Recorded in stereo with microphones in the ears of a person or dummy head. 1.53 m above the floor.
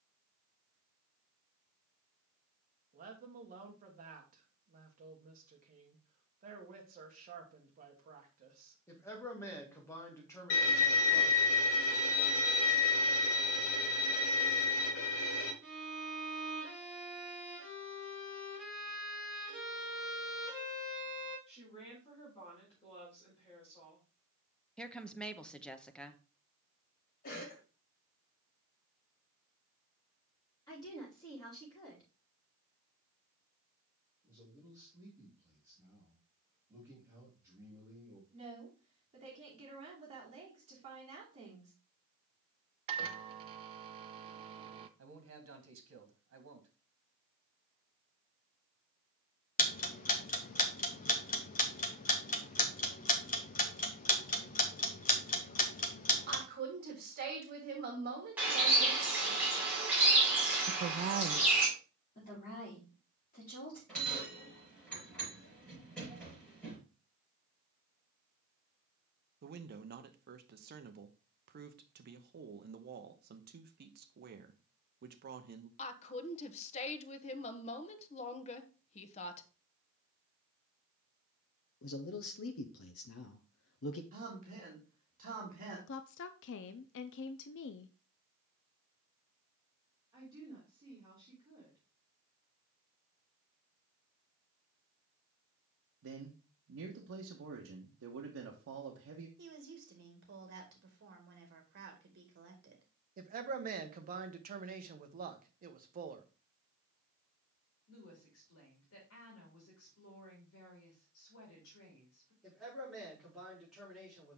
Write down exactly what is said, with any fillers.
"Let them alone for that," laughed old Mister King. "Their wits are sharpened by practice." If ever a man combined determination with luck. She ran for her bonnet, gloves, and parasol. "Here comes Mabel," said Jessica. "I do not see how she could." It was a little sleepy place now, looking out dreamily over... No, but they can't get around without legs to find out things. I won't have Dantes killed. I won't. I couldn't have stayed with him a moment longer. But the ride... But the ride... The jolt... The window, not at first discernible, proved to be a hole in the wall some two feet square, which brought in... I couldn't have stayed with him a moment longer, he thought. It was a little sleepy place now, looking... Tom Penn, Tom Penn... Klopstock came, and came to me. I do not see how she could. Then, near the place of origin, there would have been a fall of heavy... He was used to being pulled out to perform whenever a crowd could be collected. If ever a man combined determination with luck, it was Fuller. Lewis explained that Anna was exploring various sweated trades. If ever a man combined determination with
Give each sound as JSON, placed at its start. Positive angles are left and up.
{"t": 2.9, "sound": "a woman speaking", "side_deg": -40, "distance_m": 1.4}
{"t": 8.9, "sound": "a man speaking", "side_deg": 15, "distance_m": 1.9}
{"t": 10.5, "sound": "a violin", "side_deg": 75, "distance_m": 2.0}
{"t": 15.6, "sound": "a violin", "side_deg": 5, "distance_m": 3.0}
{"t": 21.5, "sound": "a woman speaking", "side_deg": 30, "distance_m": 4.0}
{"t": 24.8, "sound": "a woman speaking", "side_deg": 5, "distance_m": 0.7}
{"t": 27.2, "sound": "a cough", "side_deg": 55, "distance_m": 1.9}
{"t": 30.7, "sound": "a woman speaking", "side_deg": 20, "distance_m": 4.5}
{"t": 34.2, "sound": "a man speaking", "side_deg": -10, "distance_m": 3.0}
{"t": 38.3, "sound": "a woman speaking", "side_deg": -30, "distance_m": 3.0}
{"t": 42.9, "sound": "a microwave", "side_deg": -35, "distance_m": 0.6}
{"t": 45.0, "sound": "a man speaking", "side_deg": -70, "distance_m": 1.7}
{"t": 49.6, "sound": "ticking", "side_deg": 45, "distance_m": 0.6}
{"t": 56.3, "sound": "a woman speaking", "side_deg": -50, "distance_m": 2.0}
{"t": 58.4, "sound": "a bird", "side_deg": -10, "distance_m": 2.5}
{"t": 60.7, "sound": "a woman speaking", "side_deg": -45, "distance_m": 0.5}
{"t": 62.1, "sound": "a woman speaking", "side_deg": 45, "distance_m": 4.0}
{"t": 63.9, "sound": "a bell", "side_deg": 5, "distance_m": 5.5}
{"t": 69.4, "sound": "a man speaking", "side_deg": -50, "distance_m": 0.8}
{"t": 75.8, "sound": "a woman speaking", "side_deg": 40, "distance_m": 0.9}
{"t": 81.8, "sound": "a man speaking", "side_deg": 80, "distance_m": 0.8}
{"t": 84.1, "sound": "a man speaking", "side_deg": -45, "distance_m": 2.0}
{"t": 85.9, "sound": "a woman speaking", "side_deg": 70, "distance_m": 0.5}
{"t": 90.1, "sound": "a woman speaking", "side_deg": -20, "distance_m": 4.0}
{"t": 96.0, "sound": "a man speaking", "side_deg": -65, "distance_m": 1.1}
{"t": 99.4, "sound": "a woman speaking", "side_deg": -55, "distance_m": 2.0}
{"t": 103.2, "sound": "a man speaking", "side_deg": -40, "distance_m": 1.0}
{"t": 107.9, "sound": "a woman speaking", "side_deg": 85, "distance_m": 3.0}
{"t": 112.4, "sound": "a man speaking", "side_deg": 0, "distance_m": 4.5}